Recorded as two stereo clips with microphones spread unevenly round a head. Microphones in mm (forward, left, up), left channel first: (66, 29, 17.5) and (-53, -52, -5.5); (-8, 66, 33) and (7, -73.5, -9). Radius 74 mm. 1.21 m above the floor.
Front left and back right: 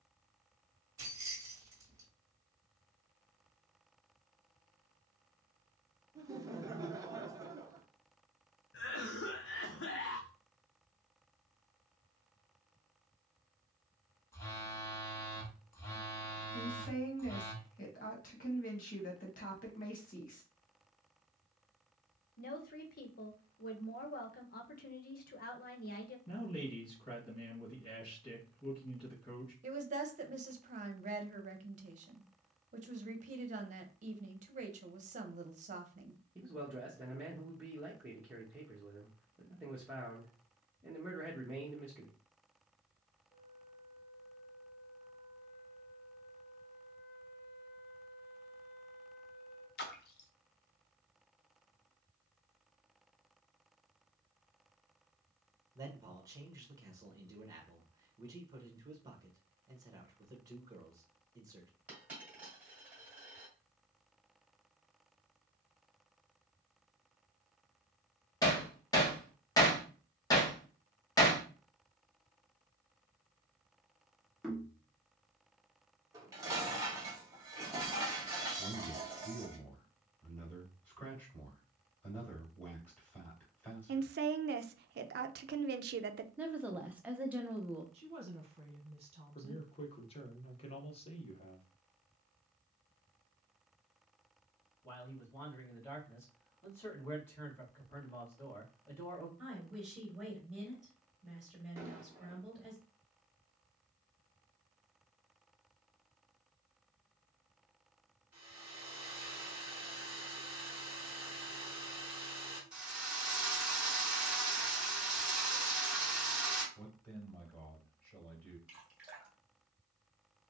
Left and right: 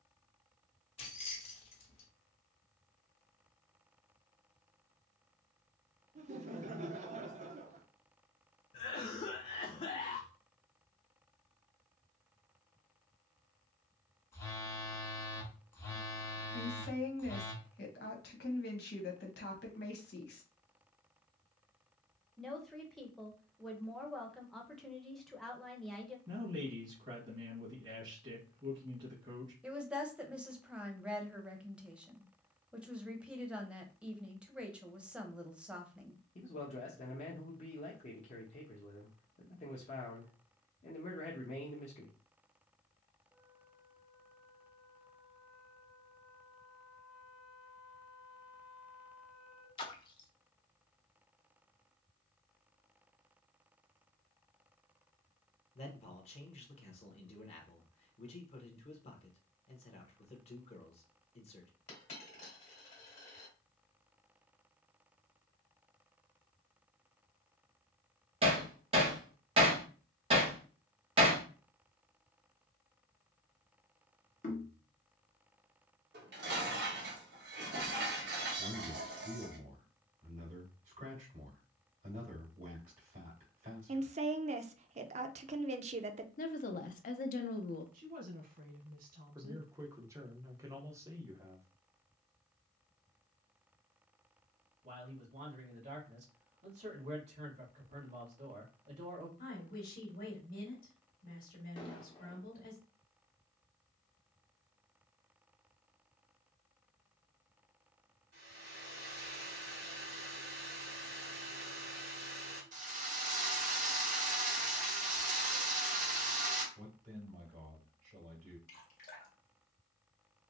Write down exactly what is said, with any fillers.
In saying this, it ought to convince you that the topic may cease. No three people would more welcome opportunities to outline the idea. Now, ladies, cried the man with the ash stick, looking into the coach. It was thus that Missus Prime read her recantation, which was repeated on that evening to Rachel with some little softening. He was well dressed and a man who would be likely to carry papers with him, but nothing was found, and the murder had remained a mystery. Then Paul changed the castle into an apple, which he put into his pocket, and set out with the two girls in search. One goat squealed more, another scratched more, another waxed fat faster. In saying this, it ought to convince you that the... Nevertheless, as a general rule, she wasn't afraid of Miss Thompson. From your quick return, I can almost say you have. While he was wandering in the darkness, uncertain where to turn from Capernaum's door, a door opened. I wish he'd wait a minute, Master Meadowmouse grumbled as... What then, my God, shall I do?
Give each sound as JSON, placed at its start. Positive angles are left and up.
{"t": 1.0, "sound": "keys jangling", "azimuth_deg": 140, "distance_m": 1.5}
{"t": 6.2, "sound": "laughter", "azimuth_deg": -85, "distance_m": 0.7}
{"t": 8.7, "sound": "a cough", "azimuth_deg": 40, "distance_m": 0.5}
{"t": 14.3, "sound": "a phone buzzing", "azimuth_deg": 75, "distance_m": 0.7}
{"t": 16.5, "sound": "a woman speaking", "azimuth_deg": 75, "distance_m": 1.1}
{"t": 22.4, "sound": "a woman speaking", "azimuth_deg": 10, "distance_m": 0.8}
{"t": 26.3, "sound": "a man speaking", "azimuth_deg": -25, "distance_m": 1.5}
{"t": 29.6, "sound": "a woman speaking", "azimuth_deg": -155, "distance_m": 0.8}
{"t": 36.4, "sound": "a man speaking", "azimuth_deg": 140, "distance_m": 0.9}
{"t": 43.3, "sound": "a flute", "azimuth_deg": -10, "distance_m": 0.8}
{"t": 49.8, "sound": "a splash", "azimuth_deg": 45, "distance_m": 0.6}
{"t": 55.8, "sound": "a man speaking", "azimuth_deg": 145, "distance_m": 1.0}
{"t": 61.9, "sound": "a dropped coin", "azimuth_deg": 130, "distance_m": 1.9}
{"t": 68.4, "sound": "hammering", "azimuth_deg": -25, "distance_m": 1.1}
{"t": 74.4, "sound": "knocking", "azimuth_deg": 125, "distance_m": 1.3}
{"t": 76.1, "sound": "dishes clattering", "azimuth_deg": -75, "distance_m": 1.5}
{"t": 78.6, "sound": "a man speaking", "azimuth_deg": -45, "distance_m": 2.5}
{"t": 83.9, "sound": "a woman speaking", "azimuth_deg": -130, "distance_m": 0.5}
{"t": 86.4, "sound": "a woman speaking", "azimuth_deg": 135, "distance_m": 0.7}
{"t": 87.9, "sound": "a woman speaking", "azimuth_deg": -100, "distance_m": 1.1}
{"t": 89.3, "sound": "a man speaking", "azimuth_deg": -20, "distance_m": 0.9}
{"t": 94.8, "sound": "a man speaking", "azimuth_deg": -40, "distance_m": 1.8}
{"t": 99.4, "sound": "a woman speaking", "azimuth_deg": 125, "distance_m": 1.7}
{"t": 101.8, "sound": "an explosion", "azimuth_deg": 135, "distance_m": 1.2}
{"t": 108.3, "sound": "a hair dryer", "azimuth_deg": -70, "distance_m": 2.0}
{"t": 112.7, "sound": "a drill", "azimuth_deg": -65, "distance_m": 1.4}
{"t": 116.8, "sound": "a man speaking", "azimuth_deg": -45, "distance_m": 2.5}
{"t": 118.7, "sound": "dripping", "azimuth_deg": 135, "distance_m": 1.7}